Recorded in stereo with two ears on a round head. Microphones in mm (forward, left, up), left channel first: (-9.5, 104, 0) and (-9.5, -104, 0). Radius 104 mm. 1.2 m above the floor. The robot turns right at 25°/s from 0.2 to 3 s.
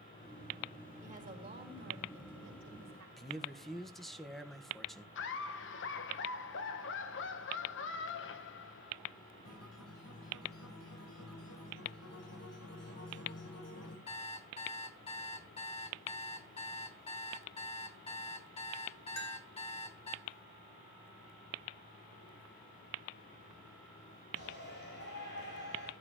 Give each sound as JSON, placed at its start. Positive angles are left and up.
{"t": 1.0, "sound": "a woman speaking", "azimuth_deg": -165, "distance_m": 4.5}
{"t": 3.2, "sound": "a man speaking", "side_deg": 0, "distance_m": 1.1}
{"t": 5.2, "sound": "laughter", "side_deg": 55, "distance_m": 1.2}
{"t": 9.4, "sound": "a guitar", "side_deg": 70, "distance_m": 4.5}
{"t": 14.1, "sound": "an alarm clock", "side_deg": 25, "distance_m": 1.0}
{"t": 19.2, "sound": "a bell", "side_deg": 80, "distance_m": 3.0}
{"t": 24.4, "sound": "a shout", "side_deg": 50, "distance_m": 8.0}